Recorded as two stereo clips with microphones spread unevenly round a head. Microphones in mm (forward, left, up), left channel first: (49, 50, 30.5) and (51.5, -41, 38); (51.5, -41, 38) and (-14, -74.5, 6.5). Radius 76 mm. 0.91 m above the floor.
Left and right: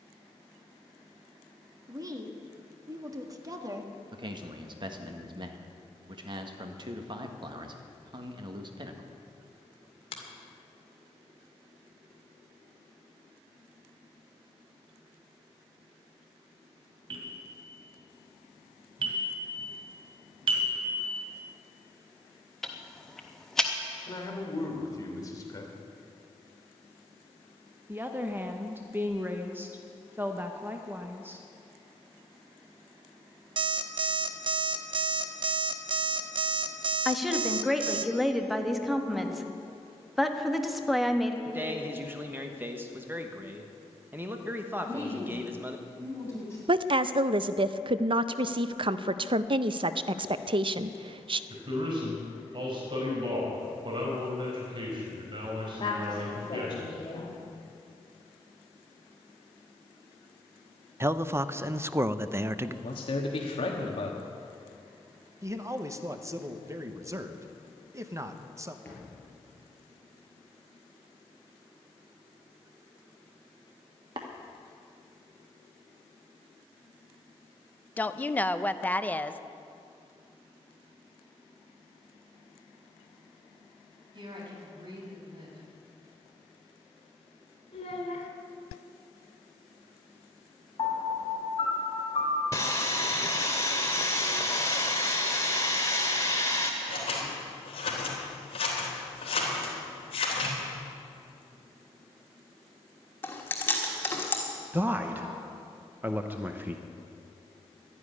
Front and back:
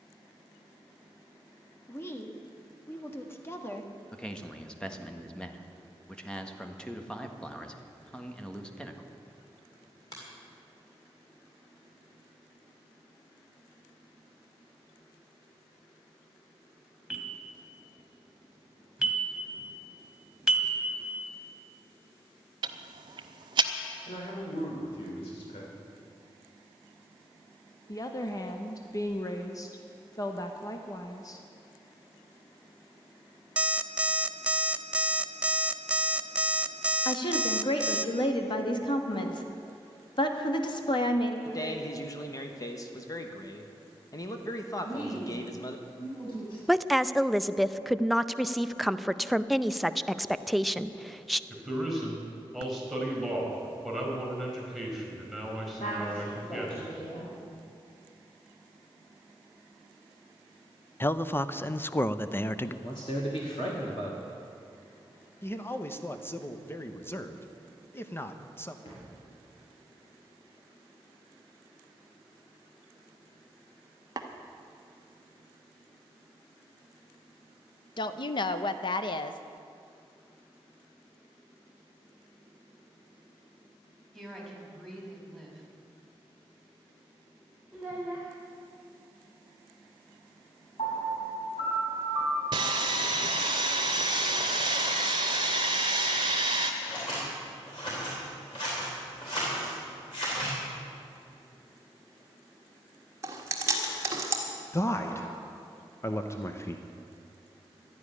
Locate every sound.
1.9 s a woman speaking: 40° right, 1.7 m
4.1 s a man speaking: 65° right, 1.6 m
10.1 s a finger snap: 90° left, 2.5 m
17.1 s a bell: 65° right, 2 m
22.6 s ticking: straight behind, 0.5 m
24.1 s a man speaking: 40° left, 3.5 m
27.9 s a woman speaking: 25° right, 1.0 m
33.6 s an alarm clock: 70° right, 0.6 m
37.0 s a woman speaking: straight ahead, 1.4 m
41.5 s a man speaking: 25° right, 1.2 m
44.8 s a woman speaking: 25° left, 7.5 m
46.7 s a woman speaking: 80° right, 0.6 m
51.5 s a man speaking: 60° right, 4.5 m
55.8 s a woman speaking: 65° left, 2 m
61.0 s a man speaking: 50° right, 0.5 m
62.8 s a man speaking: 85° left, 1.5 m
65.4 s a man speaking: 45° right, 1.1 m
68.8 s a thud: 20° left, 6 m
74.2 s tapping: 135° right, 1.3 m
78.0 s a woman speaking: 35° left, 0.7 m
84.1 s a woman speaking: 55° right, 6 m
87.7 s a child speaking: 120° left, 2 m
90.8 s a piano: 50° left, 5.5 m
92.5 s sawing: 155° left, 0.7 m
96.8 s scissors: 85° left, 3.5 m
103.2 s chewing: 160° left, 1.4 m
104.7 s a man speaking: 35° right, 0.8 m